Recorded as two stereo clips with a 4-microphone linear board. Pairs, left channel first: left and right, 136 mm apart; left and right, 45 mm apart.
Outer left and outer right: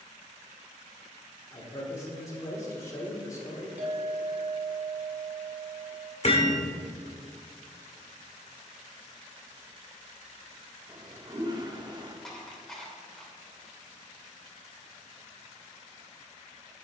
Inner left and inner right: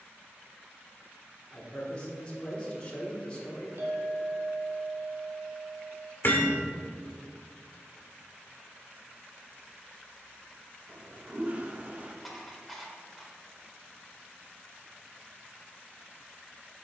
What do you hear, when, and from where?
1.5 s a man speaking: 25° left (ahead or behind), 1.3 m
3.8 s a clink: 55° right (ahead or behind), 1.3 m
6.2 s hammering: 50° left (ahead or behind), 1.5 m
10.9 s a toilet flushing: 30° right (ahead or behind), 0.6 m
12.2 s dishes clattering: 5° left (ahead or behind), 1.2 m